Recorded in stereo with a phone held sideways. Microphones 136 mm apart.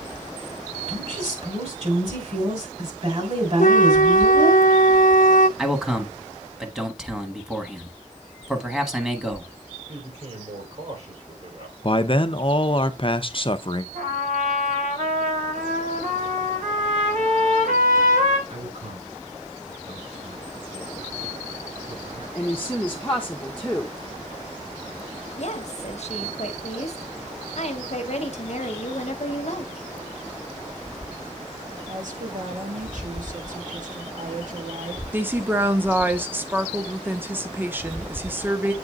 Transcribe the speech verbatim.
Don't you suppose Jonesy feels as badly about it as we will? I will come, but don't tell him beforehand, for perhaps I may go. He became more cautious with it. By then, all our past suffering. And as soon as possible, too. Yes, said she, quite pleased. I am quite ready to marry you whenever you like. As for that, I may choose, said Sir Tristram, I to ride. Stacy Brown's eyes sparkled with anticipation as he surveyed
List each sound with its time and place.
0.9 s a woman speaking: 50° right (ahead or behind), 3.5 m
3.6 s a flute: 75° left (ahead or behind), 0.6 m
5.6 s a man speaking: 5° right (ahead or behind), 1.3 m
9.9 s a man speaking: 55° right (ahead or behind), 3.5 m
11.8 s a man speaking: 40° left (ahead or behind), 0.6 m
13.9 s a trumpet: 85° right, 1.9 m
18.5 s a man speaking: 55° right (ahead or behind), 5 m
22.4 s a woman speaking: 10° left (ahead or behind), 0.8 m
25.4 s a woman speaking: 55° left (ahead or behind), 1.1 m
31.9 s a woman speaking: 70° right (ahead or behind), 1.5 m
35.1 s a woman speaking: 15° right (ahead or behind), 0.9 m